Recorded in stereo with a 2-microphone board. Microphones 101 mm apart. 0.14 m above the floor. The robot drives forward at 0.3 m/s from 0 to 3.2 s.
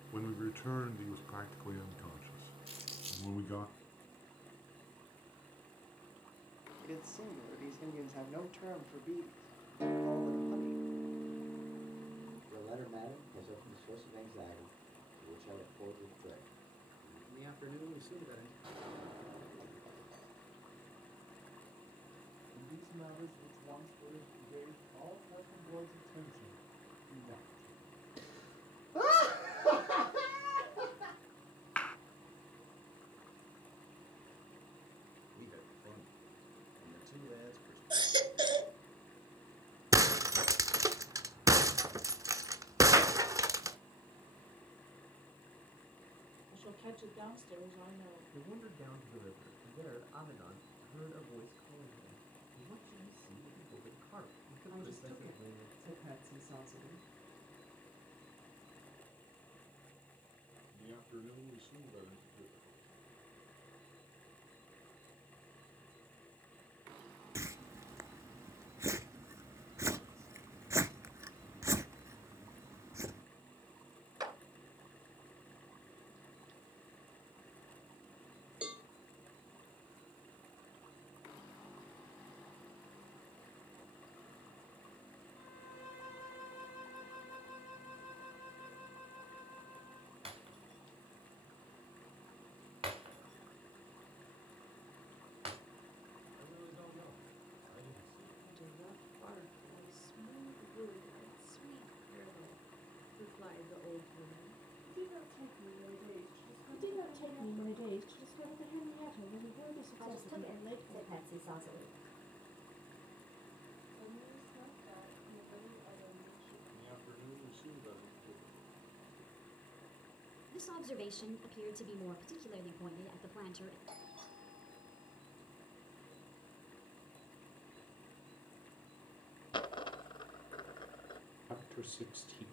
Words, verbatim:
When we returned, he was practically unconscious. And when we got... It's singular. These Indians have no term for bees. They call them honey. Your letter, madam, has opened the source of anxiety, to which I look forward with dread. In the afternoon, we see that. In these matters which once would have engaged all Captain Boyd's attention, he not. We have fun from the two lads' perspective. I shall catch it downstairs, I know. He wandered down to the river, and there Avedon heard a voice calling him. What did he see in the golden carp? He could I just took it, said Patsy saucily. In the afternoon, we soon got into difficulty. Replied the old woman. It did not take me many days to discover. It did not take me many days to discover that Henrietta was a worthy successor. I just took it late, said Patsy saucily. The news not that in the very other nation. In the afternoon, we soon got into it. This observation appeared to be more particularly pointed at the planter. Chapter sixteen.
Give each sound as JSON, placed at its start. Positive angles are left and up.
{"t": 0.1, "sound": "a man speaking", "side_deg": 20, "distance_m": 1.3}
{"t": 2.7, "sound": "crumpling", "side_deg": -70, "distance_m": 7.0}
{"t": 6.8, "sound": "a man speaking", "side_deg": -10, "distance_m": 2.5}
{"t": 9.8, "sound": "a guitar", "side_deg": -20, "distance_m": 3.0}
{"t": 12.5, "sound": "a man speaking", "side_deg": -70, "distance_m": 6.0}
{"t": 17.3, "sound": "a man speaking", "side_deg": -45, "distance_m": 2.0}
{"t": 18.6, "sound": "a gunshot", "side_deg": -55, "distance_m": 6.0}
{"t": 22.5, "sound": "a man speaking", "side_deg": -40, "distance_m": 7.5}
{"t": 28.2, "sound": "laughter", "side_deg": -10, "distance_m": 4.5}
{"t": 31.8, "sound": "a clap", "side_deg": 5, "distance_m": 1.0}
{"t": 35.4, "sound": "a man speaking", "side_deg": -35, "distance_m": 1.9}
{"t": 37.9, "sound": "a baby crying", "side_deg": -50, "distance_m": 0.9}
{"t": 39.9, "sound": "breaking glass", "side_deg": -35, "distance_m": 0.7}
{"t": 42.9, "sound": "a clap", "side_deg": -30, "distance_m": 1.8}
{"t": 46.5, "sound": "a woman speaking", "side_deg": -65, "distance_m": 4.0}
{"t": 48.3, "sound": "a man speaking", "side_deg": -20, "distance_m": 1.6}
{"t": 54.7, "sound": "a woman speaking", "side_deg": -45, "distance_m": 8.0}
{"t": 60.7, "sound": "a man speaking", "side_deg": -65, "distance_m": 4.5}
{"t": 67.3, "sound": "a whoosh", "side_deg": -30, "distance_m": 0.6}
{"t": 74.2, "sound": "a clap", "side_deg": -40, "distance_m": 1.9}
{"t": 78.6, "sound": "a cowbell", "side_deg": -10, "distance_m": 1.3}
{"t": 85.4, "sound": "a violin", "side_deg": -5, "distance_m": 3.0}
{"t": 90.2, "sound": "breaking glass", "side_deg": -70, "distance_m": 7.5}
{"t": 96.3, "sound": "a man speaking", "side_deg": -70, "distance_m": 6.0}
{"t": 98.4, "sound": "a woman speaking", "side_deg": 5, "distance_m": 2.0}
{"t": 104.9, "sound": "a woman speaking", "side_deg": -45, "distance_m": 7.5}
{"t": 106.7, "sound": "a woman speaking", "side_deg": 40, "distance_m": 3.0}
{"t": 110.0, "sound": "a woman speaking", "side_deg": -55, "distance_m": 8.5}
{"t": 113.9, "sound": "a woman speaking", "side_deg": -60, "distance_m": 6.5}
{"t": 116.7, "sound": "a man speaking", "side_deg": -65, "distance_m": 4.5}
{"t": 120.5, "sound": "a woman speaking", "side_deg": 5, "distance_m": 1.5}
{"t": 123.9, "sound": "a doorbell", "side_deg": -60, "distance_m": 6.0}
{"t": 129.5, "sound": "a dropped coin", "side_deg": 50, "distance_m": 0.5}
{"t": 131.5, "sound": "a man speaking", "side_deg": -15, "distance_m": 3.5}